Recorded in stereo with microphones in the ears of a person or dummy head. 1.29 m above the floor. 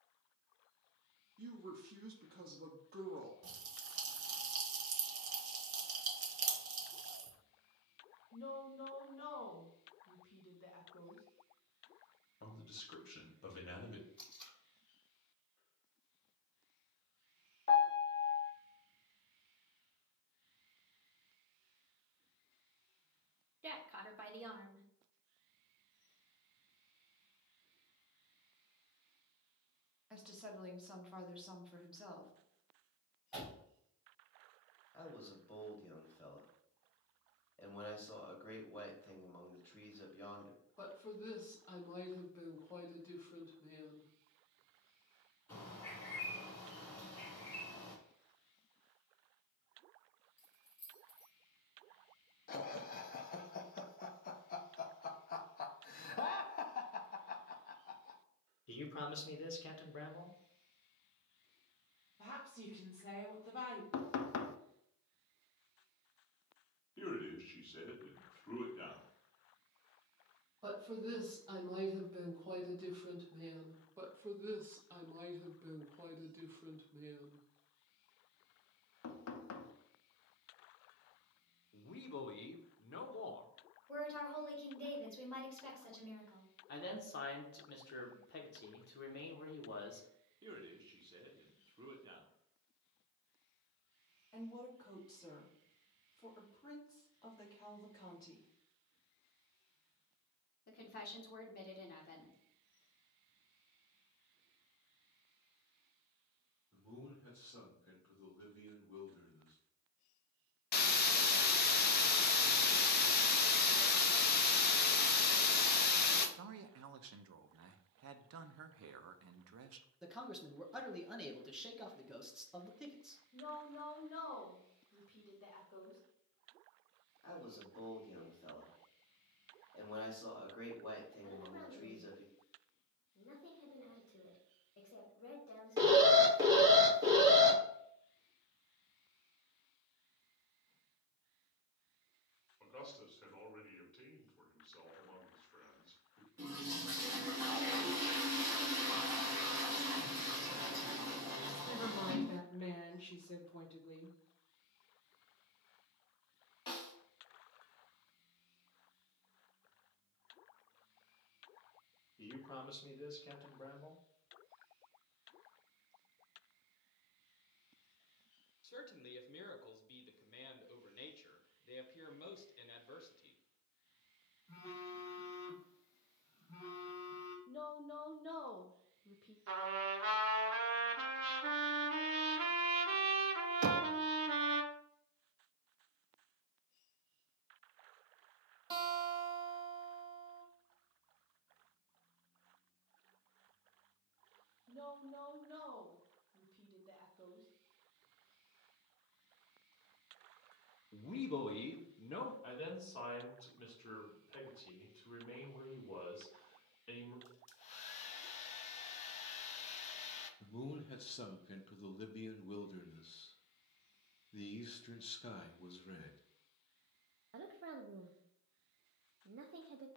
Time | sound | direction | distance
1.4 | a woman speaking | 45° right (ahead or behind) | 0.6 m
3.4 | a pop | 75° right (ahead or behind) | 1.0 m
8.3 | a woman speaking | 60° left (ahead or behind) | 1.5 m
12.4 | a man speaking | 50° left (ahead or behind) | 1.6 m
14.2 | tape being pulled | 10° left (ahead or behind) | 1.3 m
17.7 | a piano | 35° left (ahead or behind) | 1.2 m
23.6 | a woman speaking | 10° right (ahead or behind) | 1.1 m
30.1 | a woman speaking | 5° right (ahead or behind) | 1.1 m
33.3 | a door slam | centre (ahead or behind) | 2 m
34.9 | a man speaking | 15° left (ahead or behind) | 1.6 m
40.8 | a woman speaking | 15° left (ahead or behind) | 1.7 m
45.5 | a bird | 10° left (ahead or behind) | 2 m
50.4 | keys jangling | 45° left (ahead or behind) | 0.6 m
52.5 | laughter | 45° left (ahead or behind) | 0.6 m
58.7 | a man speaking | 60° left (ahead or behind) | 1.0 m
62.2 | a woman speaking | 35° left (ahead or behind) | 1.7 m
63.9 | knocking | 85° left | 0.5 m
67.0 | a man speaking | 20° left (ahead or behind) | 2.0 m
70.6 | a woman speaking | 20° right (ahead or behind) | 1.3 m
74.0 | a woman speaking | 15° right (ahead or behind) | 0.9 m
79.0 | knocking | 75° left (ahead or behind) | 0.6 m
81.7 | a man speaking | 65° left (ahead or behind) | 0.8 m
83.9 | a woman speaking | 5° left (ahead or behind) | 2 m
86.7 | a man speaking | 50° left (ahead or behind) | 1.1 m
90.4 | a man speaking | 25° right (ahead or behind) | 0.9 m
94.3 | a woman speaking | 20° left (ahead or behind) | 1.8 m
100.7 | a woman speaking | 50° left (ahead or behind) | 1.2 m
106.7 | a man speaking | 10° left (ahead or behind) | 2 m
110.7 | a hiss | 45° left (ahead or behind) | 0.5 m
116.4 | a man speaking | 70° right (ahead or behind) | 0.5 m
120.0 | a man speaking | 5° right (ahead or behind) | 0.6 m
123.3 | a woman speaking | 40° left (ahead or behind) | 1.8 m
127.2 | a man speaking | 25° left (ahead or behind) | 2 m
131.2 | a woman speaking | 45° left (ahead or behind) | 1.5 m
135.8 | an alarm | 15° right (ahead or behind) | 1.3 m
142.6 | a man speaking | 5° left (ahead or behind) | 1.9 m
146.4 | a toilet flushing | 10° right (ahead or behind) | 0.9 m
151.7 | a woman speaking | 35° left (ahead or behind) | 1.0 m
156.7 | a snare drum | 25° left (ahead or behind) | 1.4 m
162.2 | a man speaking | 20° left (ahead or behind) | 1.1 m
168.6 | a man speaking | 50° left (ahead or behind) | 0.9 m
174.5 | a phone buzzing | 15° left (ahead or behind) | 0.8 m
177.5 | a woman speaking | 5° left (ahead or behind) | 0.5 m
179.5 | a trumpet | 65° right (ahead or behind) | 0.8 m
183.6 | knocking | 65° right (ahead or behind) | 0.5 m
188.7 | a guitar | 25° right (ahead or behind) | 1.4 m
194.7 | a woman speaking | 25° right (ahead or behind) | 1.1 m
200.9 | a man speaking | 30° left (ahead or behind) | 0.6 m
202.4 | a man speaking | 35° left (ahead or behind) | 1.6 m
207.2 | a hair dryer | 35° left (ahead or behind) | 0.5 m
210.4 | a man speaking | 30° left (ahead or behind) | 0.6 m
217.3 | a woman speaking | 55° right (ahead or behind) | 0.5 m